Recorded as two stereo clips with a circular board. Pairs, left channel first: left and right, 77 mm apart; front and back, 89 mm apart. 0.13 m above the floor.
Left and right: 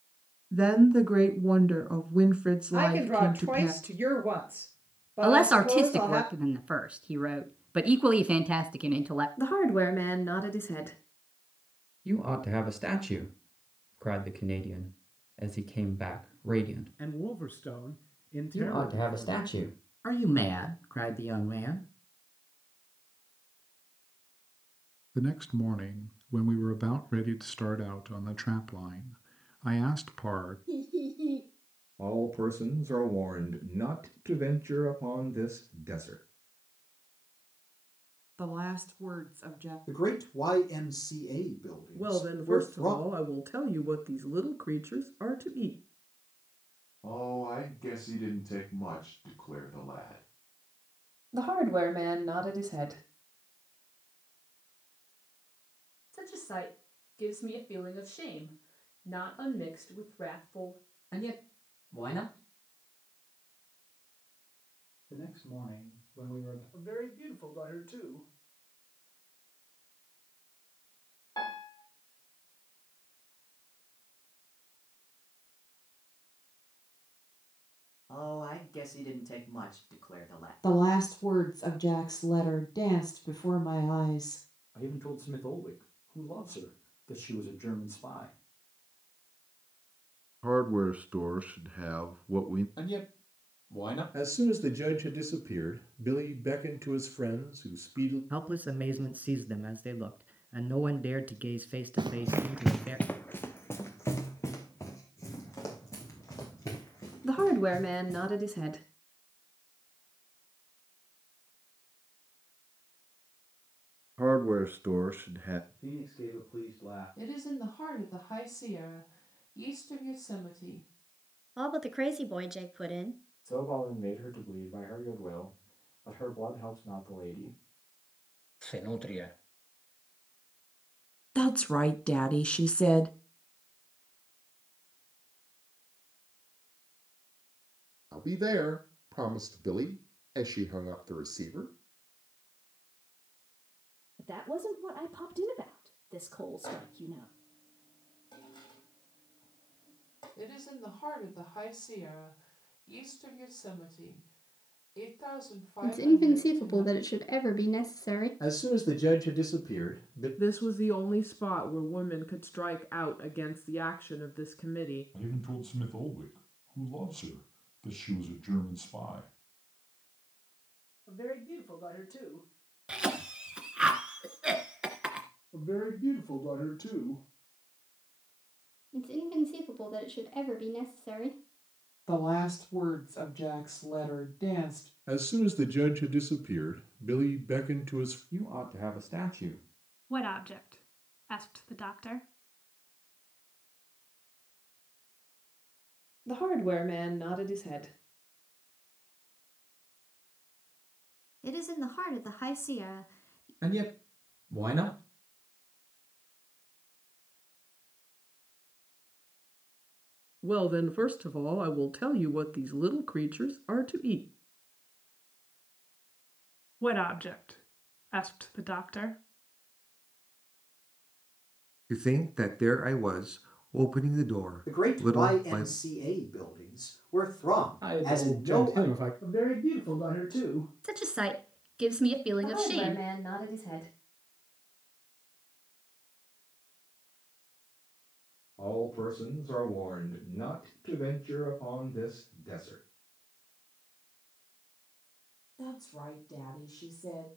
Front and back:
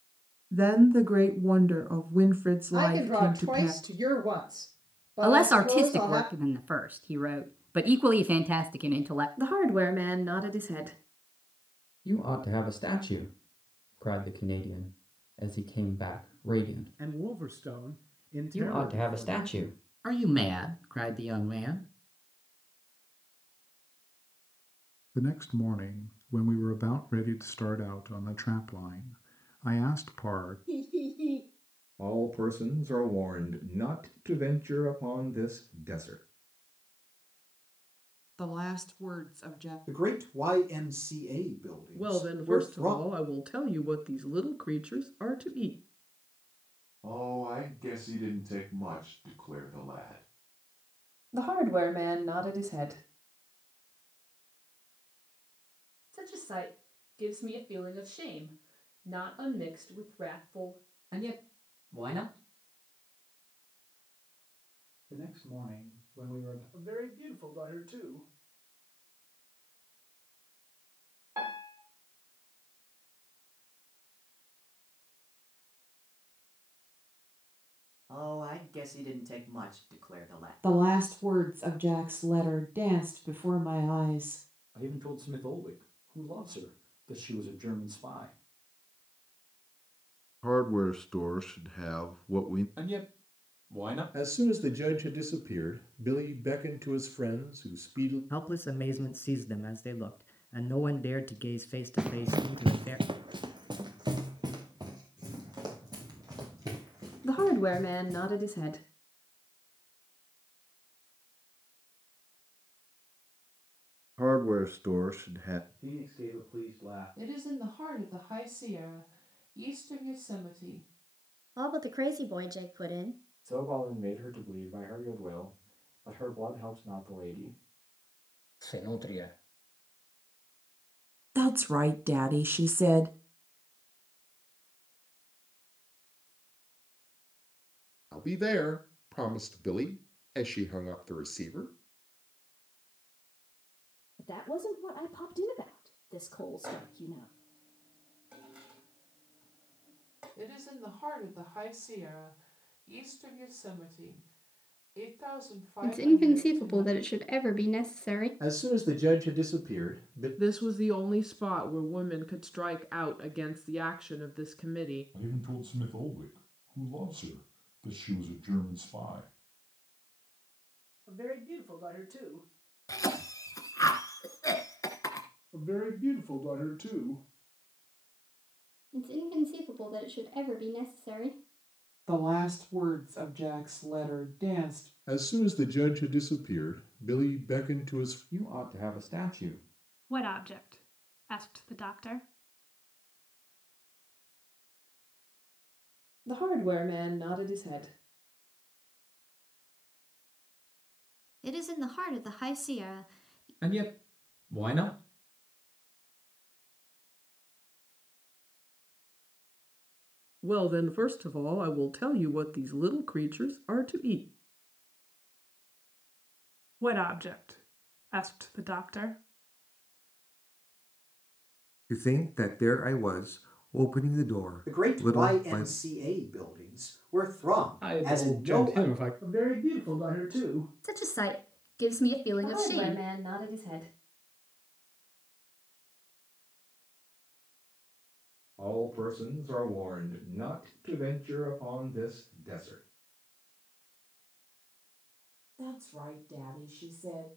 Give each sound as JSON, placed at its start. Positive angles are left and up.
{"t": 0.5, "sound": "a woman speaking", "azimuth_deg": -150, "distance_m": 1.5}
{"t": 2.7, "sound": "a woman speaking", "azimuth_deg": -150, "distance_m": 3.0}
{"t": 5.2, "sound": "a woman speaking", "azimuth_deg": -140, "distance_m": 1.1}
{"t": 9.4, "sound": "a woman speaking", "azimuth_deg": 130, "distance_m": 2.0}
{"t": 12.1, "sound": "a man speaking", "azimuth_deg": -5, "distance_m": 3.0}
{"t": 17.0, "sound": "a man speaking", "azimuth_deg": 140, "distance_m": 1.3}
{"t": 18.5, "sound": "a man speaking", "azimuth_deg": 85, "distance_m": 3.0}
{"t": 20.0, "sound": "a man speaking", "azimuth_deg": 95, "distance_m": 2.0}
{"t": 25.1, "sound": "a man speaking", "azimuth_deg": 5, "distance_m": 1.3}
{"t": 30.7, "sound": "laughter", "azimuth_deg": -100, "distance_m": 4.0}
{"t": 32.0, "sound": "a man speaking", "azimuth_deg": -130, "distance_m": 1.9}
{"t": 38.4, "sound": "a woman speaking", "azimuth_deg": -80, "distance_m": 1.8}
{"t": 39.9, "sound": "a man speaking", "azimuth_deg": 120, "distance_m": 4.0}
{"t": 42.0, "sound": "a woman speaking", "azimuth_deg": -110, "distance_m": 1.9}
{"t": 47.0, "sound": "a man speaking", "azimuth_deg": 130, "distance_m": 6.0}
{"t": 51.3, "sound": "a woman speaking", "azimuth_deg": -125, "distance_m": 4.0}
{"t": 56.1, "sound": "a woman speaking", "azimuth_deg": 145, "distance_m": 7.5}
{"t": 61.1, "sound": "a man speaking", "azimuth_deg": 140, "distance_m": 7.5}
{"t": 65.1, "sound": "a man speaking", "azimuth_deg": 145, "distance_m": 9.5}
{"t": 66.7, "sound": "a man speaking", "azimuth_deg": 150, "distance_m": 7.5}
{"t": 71.4, "sound": "a piano", "azimuth_deg": 125, "distance_m": 4.5}
{"t": 78.1, "sound": "a man speaking", "azimuth_deg": 130, "distance_m": 6.5}
{"t": 80.6, "sound": "a woman speaking", "azimuth_deg": 115, "distance_m": 2.5}
{"t": 84.8, "sound": "a man speaking", "azimuth_deg": 150, "distance_m": 6.5}
{"t": 90.4, "sound": "a man speaking", "azimuth_deg": -70, "distance_m": 1.2}
{"t": 92.8, "sound": "a man speaking", "azimuth_deg": 110, "distance_m": 4.0}
{"t": 94.1, "sound": "a man speaking", "azimuth_deg": -130, "distance_m": 3.0}
{"t": 98.3, "sound": "a man speaking", "azimuth_deg": -40, "distance_m": 1.3}
{"t": 102.0, "sound": "running footsteps", "azimuth_deg": -95, "distance_m": 0.9}
{"t": 107.2, "sound": "a woman speaking", "azimuth_deg": -10, "distance_m": 1.6}
{"t": 114.2, "sound": "a man speaking", "azimuth_deg": -135, "distance_m": 1.4}
{"t": 115.7, "sound": "a man speaking", "azimuth_deg": 130, "distance_m": 5.0}
{"t": 117.2, "sound": "a woman speaking", "azimuth_deg": 130, "distance_m": 5.5}
{"t": 121.6, "sound": "a woman speaking", "azimuth_deg": -170, "distance_m": 1.5}
{"t": 123.5, "sound": "a man speaking", "azimuth_deg": 130, "distance_m": 9.5}
{"t": 128.6, "sound": "a man speaking", "azimuth_deg": 15, "distance_m": 1.5}
{"t": 131.3, "sound": "a woman speaking", "azimuth_deg": 150, "distance_m": 1.2}
{"t": 138.1, "sound": "a man speaking", "azimuth_deg": -90, "distance_m": 2.0}
{"t": 144.2, "sound": "a woman speaking", "azimuth_deg": -35, "distance_m": 3.0}
{"t": 146.6, "sound": "a microwave", "azimuth_deg": 105, "distance_m": 5.5}
{"t": 150.4, "sound": "a woman speaking", "azimuth_deg": 115, "distance_m": 7.5}
{"t": 155.8, "sound": "a woman speaking", "azimuth_deg": 80, "distance_m": 1.8}
{"t": 158.4, "sound": "a man speaking", "azimuth_deg": 130, "distance_m": 4.5}
{"t": 160.4, "sound": "a woman speaking", "azimuth_deg": 105, "distance_m": 1.1}
{"t": 165.1, "sound": "a man speaking", "azimuth_deg": 175, "distance_m": 5.0}
{"t": 171.1, "sound": "a man speaking", "azimuth_deg": 130, "distance_m": 8.5}
{"t": 172.9, "sound": "a cough", "azimuth_deg": -15, "distance_m": 2.0}
{"t": 175.5, "sound": "a man speaking", "azimuth_deg": 80, "distance_m": 2.5}
{"t": 178.9, "sound": "a woman speaking", "azimuth_deg": 170, "distance_m": 4.5}
{"t": 182.1, "sound": "a woman speaking", "azimuth_deg": 135, "distance_m": 9.5}
{"t": 185.1, "sound": "a man speaking", "azimuth_deg": -40, "distance_m": 3.0}
{"t": 188.3, "sound": "a man speaking", "azimuth_deg": -130, "distance_m": 3.0}
{"t": 190.1, "sound": "a woman speaking", "azimuth_deg": 50, "distance_m": 1.3}
{"t": 196.3, "sound": "a woman speaking", "azimuth_deg": 170, "distance_m": 3.5}
{"t": 201.4, "sound": "a woman speaking", "azimuth_deg": 90, "distance_m": 1.7}
{"t": 203.6, "sound": "a man speaking", "azimuth_deg": -105, "distance_m": 2.5}
{"t": 210.4, "sound": "a woman speaking", "azimuth_deg": -140, "distance_m": 1.2}
{"t": 216.8, "sound": "a woman speaking", "azimuth_deg": 150, "distance_m": 1.2}
{"t": 221.9, "sound": "a man speaking", "azimuth_deg": -20, "distance_m": 1.5}
{"t": 224.7, "sound": "a man speaking", "azimuth_deg": 120, "distance_m": 7.0}
{"t": 227.8, "sound": "a man speaking", "azimuth_deg": -100, "distance_m": 3.0}
{"t": 229.2, "sound": "a man speaking", "azimuth_deg": 105, "distance_m": 6.0}
{"t": 230.8, "sound": "a woman speaking", "azimuth_deg": -20, "distance_m": 1.9}
{"t": 232.4, "sound": "a woman speaking", "azimuth_deg": 150, "distance_m": 8.5}
{"t": 238.6, "sound": "a man speaking", "azimuth_deg": 125, "distance_m": 8.5}
{"t": 245.6, "sound": "a woman speaking", "azimuth_deg": 120, "distance_m": 6.5}